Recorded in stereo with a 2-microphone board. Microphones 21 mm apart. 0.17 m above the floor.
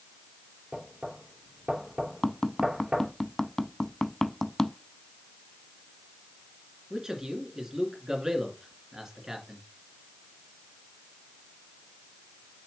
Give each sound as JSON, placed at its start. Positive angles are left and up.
{"t": 0.7, "sound": "knocking", "side_deg": -60, "distance_m": 2.5}
{"t": 2.2, "sound": "tapping", "side_deg": 25, "distance_m": 0.5}
{"t": 6.9, "sound": "a man speaking", "side_deg": -25, "distance_m": 2.5}